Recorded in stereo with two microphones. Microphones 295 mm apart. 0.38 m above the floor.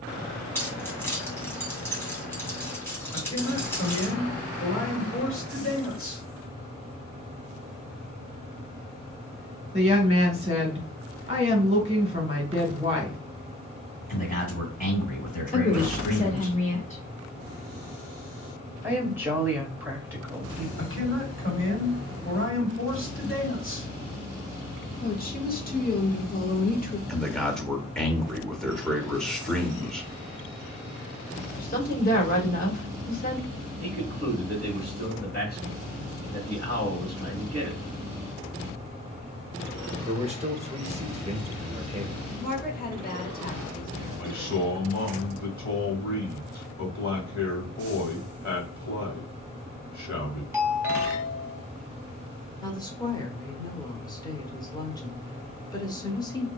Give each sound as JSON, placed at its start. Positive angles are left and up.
{"t": 0.6, "sound": "keys jangling", "side_deg": 5, "distance_m": 1.2}
{"t": 3.1, "sound": "a man speaking", "side_deg": 45, "distance_m": 1.5}
{"t": 9.7, "sound": "a woman speaking", "side_deg": -20, "distance_m": 1.4}
{"t": 14.1, "sound": "a man speaking", "side_deg": 25, "distance_m": 2.0}
{"t": 15.5, "sound": "a woman speaking", "side_deg": 20, "distance_m": 0.9}
{"t": 18.8, "sound": "a woman speaking", "side_deg": -5, "distance_m": 1.9}
{"t": 20.8, "sound": "a man speaking", "side_deg": 40, "distance_m": 1.7}
{"t": 25.0, "sound": "a woman speaking", "side_deg": 30, "distance_m": 1.0}
{"t": 27.1, "sound": "a man speaking", "side_deg": 0, "distance_m": 0.8}
{"t": 31.6, "sound": "a woman speaking", "side_deg": 30, "distance_m": 1.8}
{"t": 33.8, "sound": "a man speaking", "side_deg": 30, "distance_m": 1.5}
{"t": 40.1, "sound": "a man speaking", "side_deg": -20, "distance_m": 0.8}
{"t": 42.4, "sound": "a woman speaking", "side_deg": 30, "distance_m": 1.1}
{"t": 44.2, "sound": "a man speaking", "side_deg": 40, "distance_m": 1.6}
{"t": 50.5, "sound": "a doorbell", "side_deg": -5, "distance_m": 1.2}
{"t": 52.6, "sound": "a woman speaking", "side_deg": 15, "distance_m": 1.0}